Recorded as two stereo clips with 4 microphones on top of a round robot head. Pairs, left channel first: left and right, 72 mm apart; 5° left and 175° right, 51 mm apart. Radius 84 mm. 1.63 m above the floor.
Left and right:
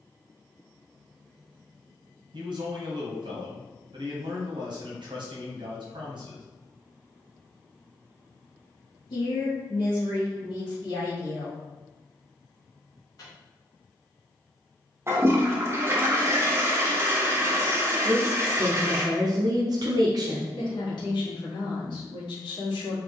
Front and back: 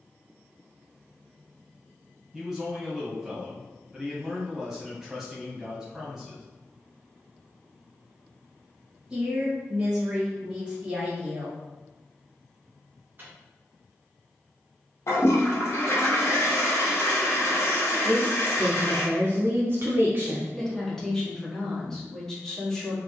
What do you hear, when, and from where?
2.3 s a man speaking: 95° right, 1.1 m
9.1 s a woman speaking: 110° left, 1.6 m
13.2 s a microwave: 135° left, 1.3 m
15.1 s a toilet flushing: 35° right, 1.0 m
18.1 s a woman speaking: 125° right, 0.7 m
20.6 s a woman speaking: 85° left, 1.5 m